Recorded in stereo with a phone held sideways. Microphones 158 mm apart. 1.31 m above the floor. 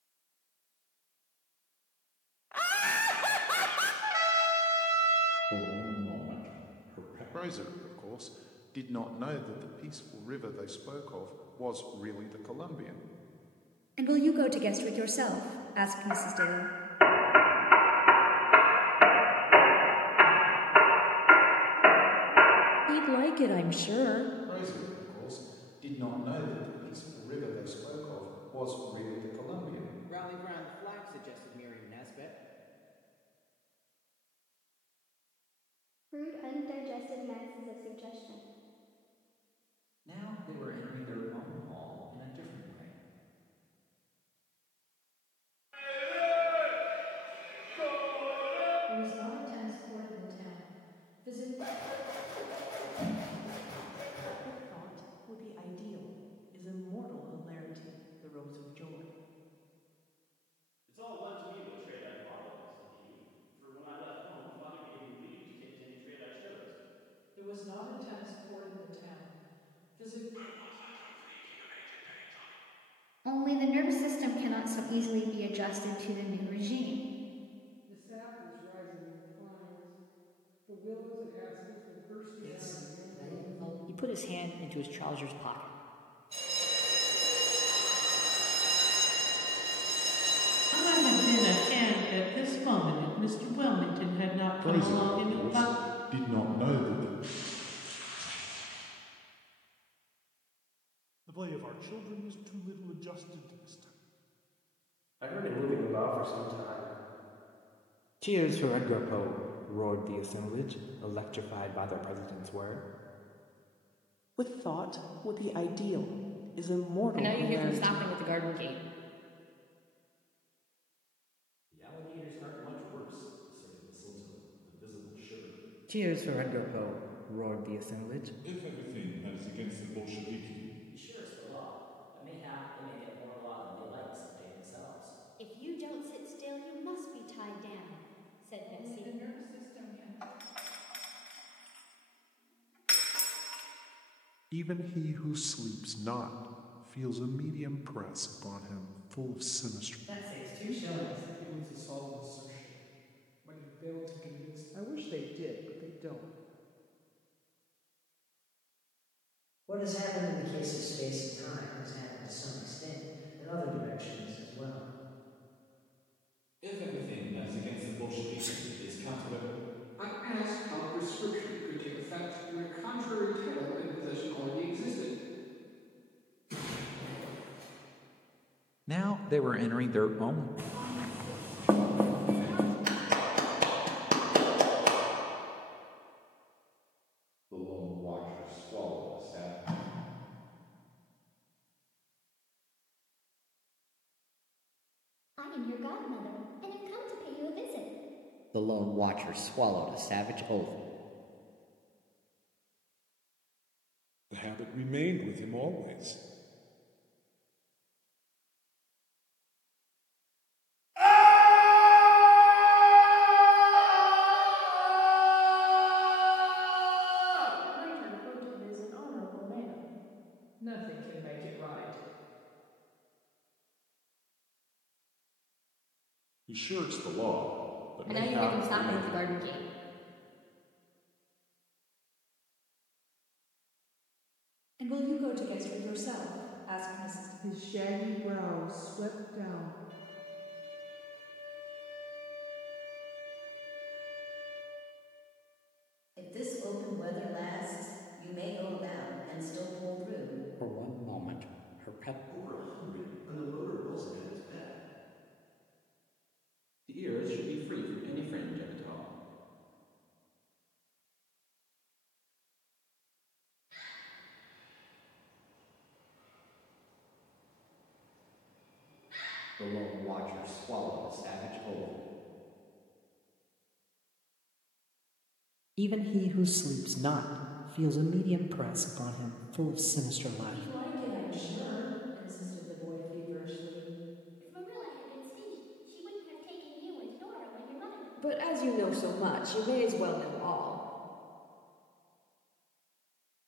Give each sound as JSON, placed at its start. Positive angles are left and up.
{"t": 2.5, "sound": "laughter", "side_deg": 10, "distance_m": 0.8}
{"t": 4.0, "sound": "a trumpet", "side_deg": -20, "distance_m": 0.9}
{"t": 5.5, "sound": "a man speaking", "side_deg": -60, "distance_m": 1.0}
{"t": 7.3, "sound": "a man speaking", "side_deg": -5, "distance_m": 0.8}
{"t": 14.0, "sound": "a woman speaking", "side_deg": -75, "distance_m": 0.6}
{"t": 16.1, "sound": "hammering", "side_deg": -5, "distance_m": 1.3}
{"t": 22.9, "sound": "a woman speaking", "side_deg": 65, "distance_m": 0.5}
{"t": 24.5, "sound": "a man speaking", "side_deg": 35, "distance_m": 2.0}
{"t": 30.1, "sound": "a woman speaking", "side_deg": 55, "distance_m": 0.7}
{"t": 36.1, "sound": "a woman speaking", "side_deg": -5, "distance_m": 0.9}
{"t": 40.0, "sound": "a man speaking", "side_deg": -30, "distance_m": 3.0}
{"t": 45.7, "sound": "singing", "side_deg": -10, "distance_m": 1.6}
{"t": 48.9, "sound": "a woman speaking", "side_deg": -75, "distance_m": 2.0}
{"t": 51.6, "sound": "scissors", "side_deg": 25, "distance_m": 2.5}
{"t": 54.5, "sound": "a woman speaking", "side_deg": 5, "distance_m": 1.8}
{"t": 60.9, "sound": "a man speaking", "side_deg": -60, "distance_m": 3.0}
{"t": 67.4, "sound": "a woman speaking", "side_deg": -65, "distance_m": 4.0}
{"t": 70.3, "sound": "whispering", "side_deg": -25, "distance_m": 3.5}
{"t": 73.2, "sound": "a woman speaking", "side_deg": -80, "distance_m": 1.2}
{"t": 77.9, "sound": "a woman speaking", "side_deg": -75, "distance_m": 1.6}
{"t": 82.4, "sound": "a man speaking", "side_deg": 10, "distance_m": 3.5}
{"t": 83.9, "sound": "a man speaking", "side_deg": 50, "distance_m": 0.7}
{"t": 86.3, "sound": "a bell", "side_deg": -45, "distance_m": 2.0}
{"t": 90.7, "sound": "a woman speaking", "side_deg": 55, "distance_m": 1.5}
{"t": 94.6, "sound": "a man speaking", "side_deg": -55, "distance_m": 0.8}
{"t": 97.2, "sound": "crumpling", "side_deg": -10, "distance_m": 4.5}
{"t": 101.3, "sound": "a man speaking", "side_deg": -25, "distance_m": 0.8}
{"t": 105.2, "sound": "a man speaking", "side_deg": -35, "distance_m": 2.5}
{"t": 108.2, "sound": "a man speaking", "side_deg": 45, "distance_m": 0.7}
{"t": 114.4, "sound": "a woman speaking", "side_deg": 25, "distance_m": 0.7}
{"t": 117.2, "sound": "a woman speaking", "side_deg": -60, "distance_m": 0.8}
{"t": 121.7, "sound": "a man speaking", "side_deg": 10, "distance_m": 4.5}
{"t": 125.9, "sound": "a man speaking", "side_deg": -65, "distance_m": 0.7}
{"t": 128.4, "sound": "a man speaking", "side_deg": -50, "distance_m": 1.9}
{"t": 130.9, "sound": "a man speaking", "side_deg": -50, "distance_m": 3.5}
{"t": 135.4, "sound": "a woman speaking", "side_deg": 45, "distance_m": 1.3}
{"t": 138.6, "sound": "a woman speaking", "side_deg": -75, "distance_m": 3.5}
{"t": 140.2, "sound": "a doorbell", "side_deg": 5, "distance_m": 1.2}
{"t": 144.5, "sound": "a man speaking", "side_deg": 0, "distance_m": 0.6}
{"t": 150.1, "sound": "a man speaking", "side_deg": -40, "distance_m": 4.0}
{"t": 151.4, "sound": "a man speaking", "side_deg": -20, "distance_m": 1.5}
{"t": 154.7, "sound": "a woman speaking", "side_deg": -15, "distance_m": 0.6}
{"t": 159.7, "sound": "a man speaking", "side_deg": 25, "distance_m": 2.5}
{"t": 166.6, "sound": "a man speaking", "side_deg": -50, "distance_m": 4.0}
{"t": 168.4, "sound": "a sneeze", "side_deg": -15, "distance_m": 1.7}
{"t": 170.0, "sound": "a man speaking", "side_deg": 15, "distance_m": 2.5}
{"t": 176.5, "sound": "a splash", "side_deg": -75, "distance_m": 4.5}
{"t": 178.9, "sound": "a man speaking", "side_deg": 0, "distance_m": 0.5}
{"t": 180.6, "sound": "knocking", "side_deg": -15, "distance_m": 0.7}
{"t": 182.9, "sound": "a clap", "side_deg": -60, "distance_m": 1.0}
{"t": 187.5, "sound": "a man speaking", "side_deg": -20, "distance_m": 1.7}
{"t": 189.7, "sound": "tape being pulled", "side_deg": 5, "distance_m": 4.5}
{"t": 195.4, "sound": "a woman speaking", "side_deg": 20, "distance_m": 1.2}
{"t": 198.5, "sound": "a man speaking", "side_deg": -65, "distance_m": 0.5}
{"t": 204.3, "sound": "a man speaking", "side_deg": -50, "distance_m": 0.5}
{"t": 211.0, "sound": "a scream", "side_deg": -15, "distance_m": 4.0}
{"t": 217.7, "sound": "a woman speaking", "side_deg": -15, "distance_m": 3.0}
{"t": 220.6, "sound": "a woman speaking", "side_deg": -25, "distance_m": 1.4}
{"t": 226.5, "sound": "a man speaking", "side_deg": -35, "distance_m": 1.1}
{"t": 228.1, "sound": "a woman speaking", "side_deg": -25, "distance_m": 1.1}
{"t": 234.8, "sound": "a woman speaking", "side_deg": -30, "distance_m": 1.9}
{"t": 237.4, "sound": "a woman speaking", "side_deg": -85, "distance_m": 0.6}
{"t": 239.9, "sound": "a violin", "side_deg": -50, "distance_m": 1.3}
{"t": 246.2, "sound": "a woman speaking", "side_deg": -15, "distance_m": 3.0}
{"t": 250.6, "sound": "a man speaking", "side_deg": 60, "distance_m": 0.8}
{"t": 252.3, "sound": "a man speaking", "side_deg": 25, "distance_m": 5.0}
{"t": 256.9, "sound": "a man speaking", "side_deg": -85, "distance_m": 2.0}
{"t": 263.7, "sound": "a bird", "side_deg": -65, "distance_m": 2.0}
{"t": 269.6, "sound": "a man speaking", "side_deg": -15, "distance_m": 2.5}
{"t": 275.8, "sound": "a man speaking", "side_deg": -35, "distance_m": 0.7}
{"t": 280.5, "sound": "a woman speaking", "side_deg": -45, "distance_m": 4.5}
{"t": 284.4, "sound": "a woman speaking", "side_deg": -10, "distance_m": 3.0}
{"t": 288.2, "sound": "a woman speaking", "side_deg": 60, "distance_m": 0.8}